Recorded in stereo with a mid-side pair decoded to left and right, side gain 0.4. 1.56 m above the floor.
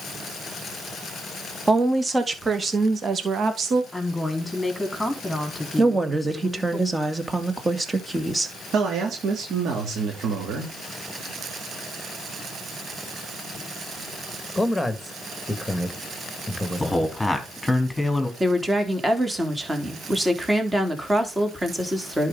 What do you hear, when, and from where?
1.7 s a woman speaking: 25° right, 2.5 m; by 3.8 s 65° right, 2.5 m
3.9 s a woman speaking: 10° left, 4.5 m
5.8 s a woman speaking: 25° right, 2 m
8.7 s a man speaking: 70° right, 2.5 m
14.6 s a man speaking: 5° left, 2.5 m
16.8 s a man speaking: 10° left, 4 m
18.4 s a woman speaking: 20° right, 3.5 m